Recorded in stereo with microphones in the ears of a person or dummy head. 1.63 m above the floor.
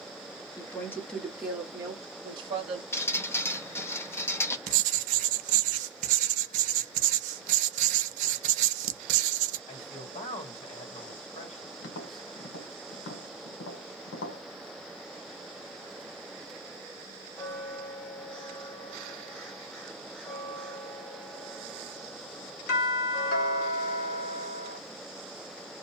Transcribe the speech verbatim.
He pointed to the pail of milk which father I feel bound to add my expression.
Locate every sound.
0.6 s a woman speaking: 15° left (ahead or behind), 1.1 m; by 2.8 s 40° right (ahead or behind), 1.3 m
2.9 s dripping: 10° left (ahead or behind), 0.6 m
4.7 s writing: 50° right (ahead or behind), 0.7 m
9.7 s a man speaking: 35° left (ahead or behind), 1.9 m
11.8 s tapping: 75° left (ahead or behind), 0.9 m
17.4 s a bell: centre (ahead or behind), 0.9 m
22.7 s a doorbell: 50° left (ahead or behind), 1.8 m